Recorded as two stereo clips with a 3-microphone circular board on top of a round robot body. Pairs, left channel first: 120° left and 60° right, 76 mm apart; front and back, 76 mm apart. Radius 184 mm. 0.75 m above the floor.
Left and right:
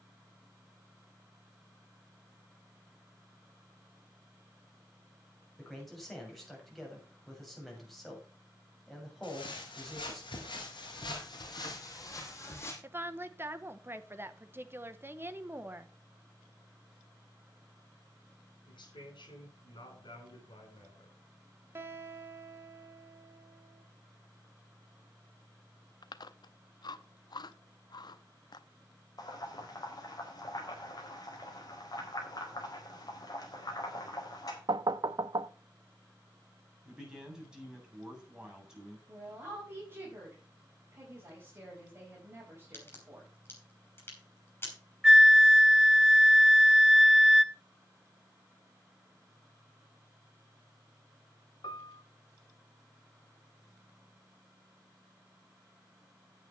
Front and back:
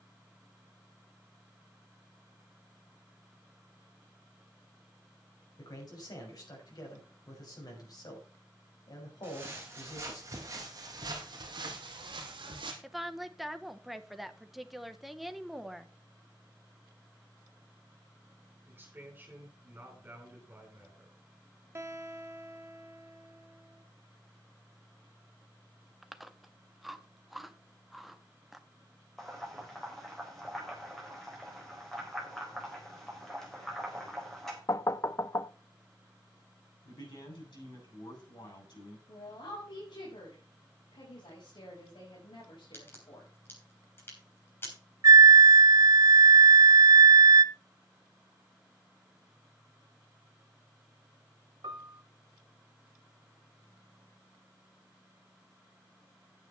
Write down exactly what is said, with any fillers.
The grains of sand are stuck together with a cement of silk, and the whole is interesting. If I'm licked, I won't pray for that particular thing anymore. Expansion not bounded by matter. You began to deem it worthwhile to... Well, I'll be jiggered. Peggy's eyes stared as they had never stared before.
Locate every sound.
5.6 s a man speaking: 35° left, 6.5 m
9.2 s footsteps: 115° left, 3 m; by 12.7 s straight behind, 2.5 m
12.8 s a woman speaking: 95° right, 1.1 m
18.7 s a man speaking: 110° left, 5 m
21.8 s a guitar: 120° right, 1.2 m
26.0 s chewing: 90° left, 0.6 m
29.2 s boiling: 85° left, 4.5 m
34.7 s knocking: 45° right, 0.8 m
36.9 s a man speaking: 20° left, 7.5 m
39.1 s a woman speaking: 5° left, 5.5 m
42.7 s a crack: 60° left, 6.5 m
45.0 s a flute: 140° right, 0.5 m
51.6 s a piano: 150° left, 0.7 m